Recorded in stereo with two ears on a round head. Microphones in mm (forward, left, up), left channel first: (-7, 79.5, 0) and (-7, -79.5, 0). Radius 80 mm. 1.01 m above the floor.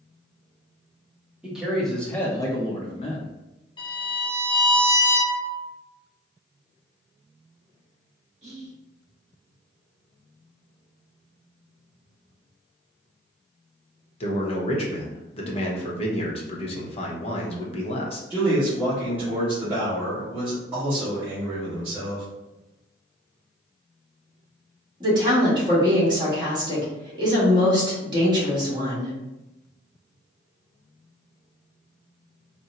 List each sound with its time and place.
1.4 s a man speaking: 5° right (ahead or behind), 1.2 m; by 3.3 s 35° left (ahead or behind), 0.9 m
3.8 s a violin: 25° left (ahead or behind), 0.9 m
8.4 s whispering: 40° right (ahead or behind), 1.4 m
14.2 s a man speaking: 35° left (ahead or behind), 0.8 m
18.3 s a man speaking: 10° right (ahead or behind), 1.5 m
25.0 s a woman speaking: 25° right (ahead or behind), 1.4 m